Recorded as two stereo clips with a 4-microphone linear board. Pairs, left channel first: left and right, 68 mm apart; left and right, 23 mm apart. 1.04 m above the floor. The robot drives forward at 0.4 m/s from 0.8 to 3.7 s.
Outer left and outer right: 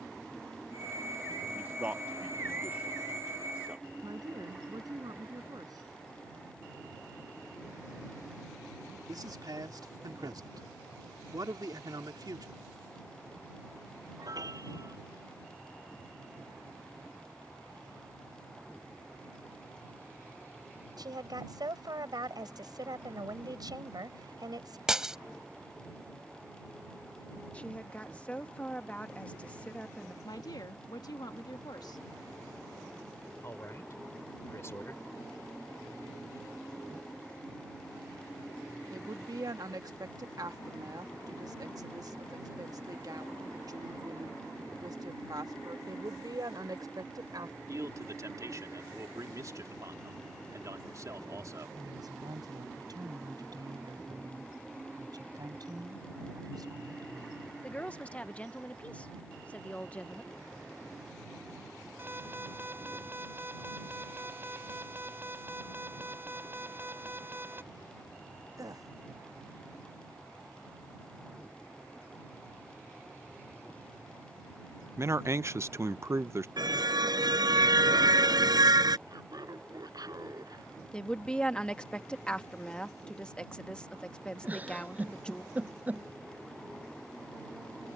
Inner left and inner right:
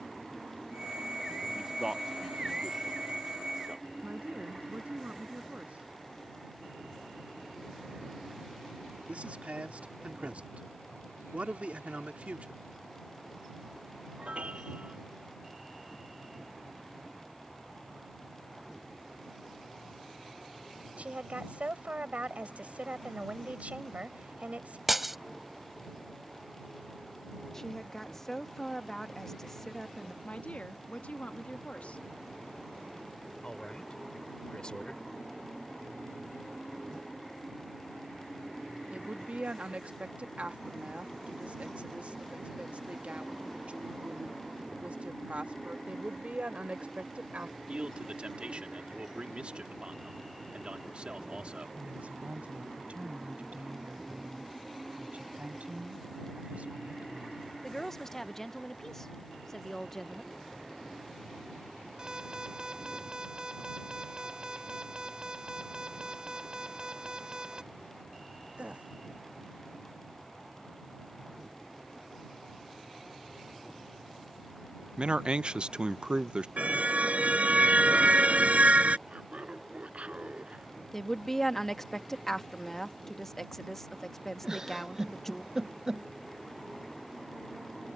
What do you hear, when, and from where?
1.6 s a man speaking: 25° right (ahead or behind); by 3.9 s 20° right (ahead or behind)
4.0 s a woman speaking: 80° right
9.1 s a man speaking: 80° right
14.2 s a piano: 65° right (ahead or behind)
21.0 s a woman speaking: 85° right
24.9 s breaking glass: 10° right (ahead or behind)
27.5 s a woman speaking: 20° left (ahead or behind)
30.2 s a woman speaking: 75° left (ahead or behind)
33.4 s a man speaking: 40° left (ahead or behind)
38.9 s a woman speaking: 70° right (ahead or behind)
45.9 s a woman speaking: 70° right (ahead or behind)
47.7 s a man speaking: 55° right (ahead or behind)
51.7 s a woman speaking: 75° right (ahead or behind)
57.6 s a woman speaking: 20° left (ahead or behind)
62.0 s an alarm: 35° right (ahead or behind)
68.6 s a gasp: 60° right (ahead or behind)
75.0 s a man speaking: 45° right (ahead or behind)
76.6 s a car horn: 85° right
79.1 s laughter: 70° right (ahead or behind)
80.9 s a woman speaking: 15° left (ahead or behind)
84.4 s a giggle: 25° right (ahead or behind)